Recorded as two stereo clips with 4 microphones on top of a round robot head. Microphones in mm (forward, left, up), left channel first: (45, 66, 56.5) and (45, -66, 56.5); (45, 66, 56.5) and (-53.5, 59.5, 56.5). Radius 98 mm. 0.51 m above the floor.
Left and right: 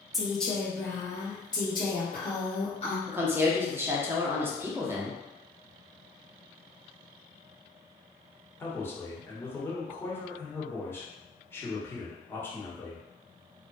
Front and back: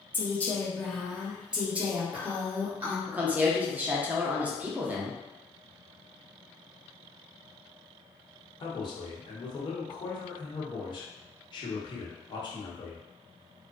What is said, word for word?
D J Ra, D J Apollo, on the concierge to the chateau are honest people then. Helplessly, and with a little quiver in her voice, she repeated obstinately,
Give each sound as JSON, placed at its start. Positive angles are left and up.
{"t": 0.1, "sound": "a woman speaking", "azimuth_deg": -5, "distance_m": 0.9}
{"t": 3.1, "sound": "a woman speaking", "azimuth_deg": -130, "distance_m": 0.6}
{"t": 8.6, "sound": "a man speaking", "azimuth_deg": 20, "distance_m": 1.1}